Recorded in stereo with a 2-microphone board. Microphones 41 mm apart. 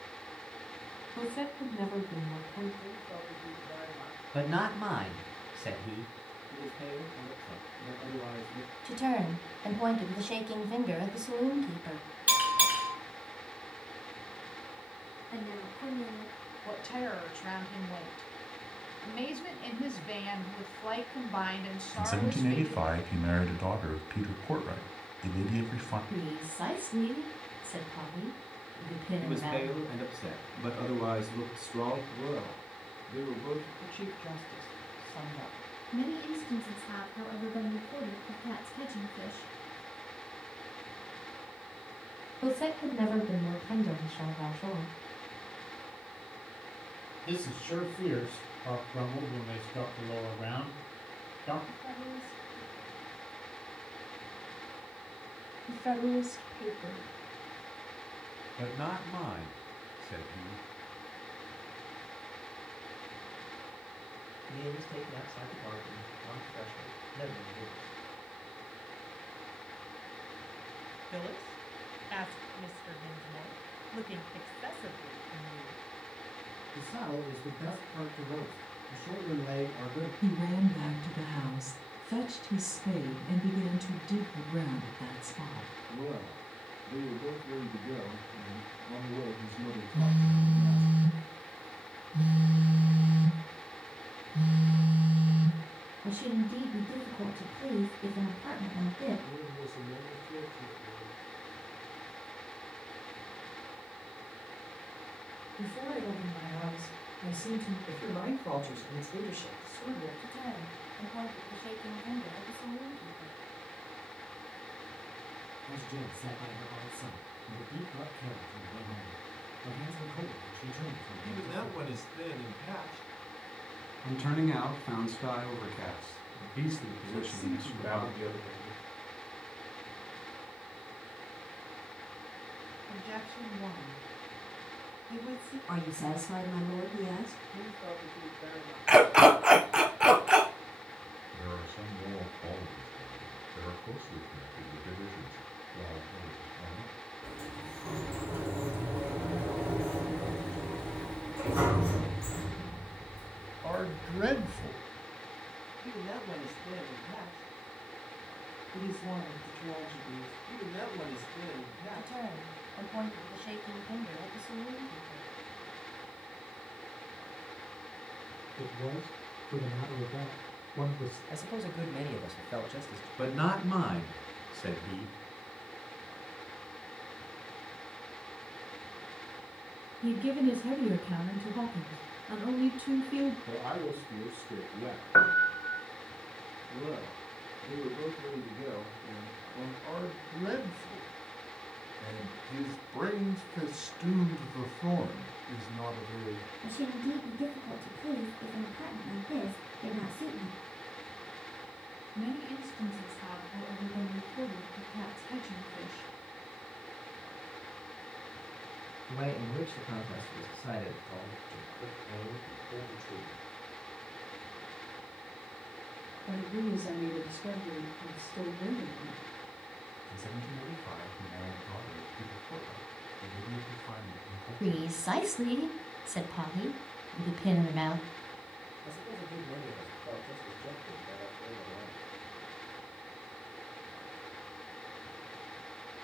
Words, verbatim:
Cosette could never be more comfortable. But not mine, said he. She turned and pointed with a shaking finger at the saloon keeper. And now Cornelia. What terrors round him wait. Amazement in his van with flight combined and sorrow. In seventeen eighty-five, he married a daughter of Peter Courtwright, a lady of refinement. Precisely, said Polly. He was pale and upset, but otherwise looked strong well. They were both the Chief Justice, summed up. Many instances have, however, been reported of cats catching fish. Cosette had never been more tender to Jean Valjean. This is sure fierce, Pop grumbled when they struck the lower ground. Doctor The Federalist paper. But not mine, said he. The name was taken outside the garden, on the threshold, never indoors. Phyllis? Asked Mister Dinsmore, looking excessively amused. The saddle is the best part to roast. The shoulder and leg are good. He ran back to the house, fetched his spade, and began to dig the ground at that spot. Well, they were both ready to go, and on the way his mother talked to him. It should indeed be difficult to please if an apartment like this. Before I opened my eyes, I seemed to, if your mind falters in its leadership, the sword will to turn and point with the shaking finger at the saloon keeper. As Jill sat by her old son, with a deep gut carried from the way home, her hands were cold as she turned from him. Even that one is thin and patched. On turning out, found sky overcast. A beastly position next to the other way. Objection one. Are you satisfied, my lord? He asked. There are some moral qualities that are closely connected with divisions, while others are not. Are dreadful. Even that one is thin and patched. It is one of the tragedies. Even that one is thin and patched. Turn and pointed with a shaking finger at the saloon keeper. It was, for the matter of that, one of the... I suppose a good many of us have felt just as... But not mine, said he. He had given his heavier cannon to Hawkins, on only two field... But I will steer straight left. Well, they were both ready to go, and on our dreadful... And his brains festooned the thorn is not a very... It should indeed be difficult to please if an apartment like this did not suit me. Many instances have, however, been reported of cats catching fish. The way in which the contest was decided called to quick aim and pull the trigger. By degrees I made a discovery of still greater one. In seventeen eighty-five, he married a daughter of Peter Courtwright, a lady of refinement and culture. Precisely, said Polly, with a pin in her mouth. I suppose a good many of us felt just as gently by that early life.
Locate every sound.
1.2 s a woman speaking: 35° left (ahead or behind), 1.3 m
2.8 s a woman speaking: 75° right (ahead or behind), 5 m
4.3 s a man speaking: 20° right (ahead or behind), 1.8 m
6.5 s a man speaking: 30° right (ahead or behind), 1.2 m
8.8 s a woman speaking: 20° right (ahead or behind), 1.4 m
12.3 s a bell: 45° right (ahead or behind), 3 m
15.3 s a woman speaking: 50° left (ahead or behind), 1.6 m
16.6 s a woman speaking: 25° left (ahead or behind), 1.3 m
21.9 s a man speaking: 20° right (ahead or behind), 1.2 m
26.1 s a woman speaking: 45° right (ahead or behind), 1.8 m
29.2 s a man speaking: 20° right (ahead or behind), 2.5 m
32.1 s a man speaking: 30° right (ahead or behind), 2.5 m
33.8 s a woman speaking: 35° left (ahead or behind), 1.4 m
35.9 s a woman speaking: 70° left (ahead or behind), 3 m
42.4 s a woman speaking: 20° left (ahead or behind), 1.4 m
47.2 s a man speaking: 30° left (ahead or behind), 4 m
51.7 s a woman speaking: 30° right (ahead or behind), 1.7 m
55.7 s a woman speaking: 10° right (ahead or behind), 1.2 m
58.6 s a man speaking: 15° right (ahead or behind), 1.0 m
64.5 s a man speaking: 35° left (ahead or behind), 3.5 m
71.1 s a woman speaking: 20° right (ahead or behind), 1.0 m
76.8 s a man speaking: 60° right (ahead or behind), 4 m
80.2 s a woman speaking: 10° right (ahead or behind), 1.9 m
85.9 s a man speaking: 65° right (ahead or behind), 5 m
89.9 s a phone buzzing: 35° right (ahead or behind), 0.8 m
96.0 s a woman speaking: 55° right (ahead or behind), 3 m
99.2 s a man speaking: 15° left (ahead or behind), 1.9 m
105.6 s a woman speaking: 40° left (ahead or behind), 3.5 m
107.9 s a man speaking: 65° left (ahead or behind), 3.5 m
110.2 s a woman speaking: 40° left (ahead or behind), 1.4 m
115.7 s a man speaking: 50° right (ahead or behind), 1.9 m
121.2 s a man speaking: centre (ahead or behind), 2 m
124.0 s a man speaking: 25° left (ahead or behind), 1.6 m
127.1 s a man speaking: 70° right (ahead or behind), 4.5 m
132.9 s a woman speaking: 35° right (ahead or behind), 1.6 m
135.7 s a woman speaking: 25° left (ahead or behind), 2.5 m
137.5 s a woman speaking: 65° right (ahead or behind), 4 m
138.9 s a dog barking: 20° right (ahead or behind), 1.1 m
141.3 s a man speaking: 50° right (ahead or behind), 3.5 m
147.2 s a sliding door: 75° right (ahead or behind), 4 m
153.6 s a man speaking: 15° right (ahead or behind), 1.0 m
155.8 s a man speaking: 10° right (ahead or behind), 1.4 m
158.7 s a woman speaking: 35° left (ahead or behind), 3.5 m
160.5 s a man speaking: 70° left (ahead or behind), 3 m
161.9 s a woman speaking: 25° right (ahead or behind), 1.1 m
168.6 s a man speaking: 35° left (ahead or behind), 2 m
171.3 s a man speaking: 15° right (ahead or behind), 1.0 m
173.2 s a man speaking: 10° left (ahead or behind), 2 m
180.0 s a woman speaking: 40° right (ahead or behind), 2.5 m
183.5 s a man speaking: 65° right (ahead or behind), 3.5 m
185.1 s a piano: 75° left (ahead or behind), 0.8 m
186.7 s a man speaking: 50° right (ahead or behind), 3 m
189.8 s a man speaking: 15° right (ahead or behind), 1.4 m
196.6 s a woman speaking: 65° right (ahead or behind), 4.5 m
202.2 s a woman speaking: 5° right (ahead or behind), 1.8 m
209.1 s a man speaking: 35° left (ahead or behind), 2.5 m
211.1 s a man speaking: 20° left (ahead or behind), 3.5 m
216.3 s a woman speaking: 65° right (ahead or behind), 4.5 m
220.1 s a man speaking: 20° left (ahead or behind), 1.9 m
224.6 s a woman speaking: 10° right (ahead or behind), 1.3 m
228.8 s a man speaking: 75° right (ahead or behind), 4 m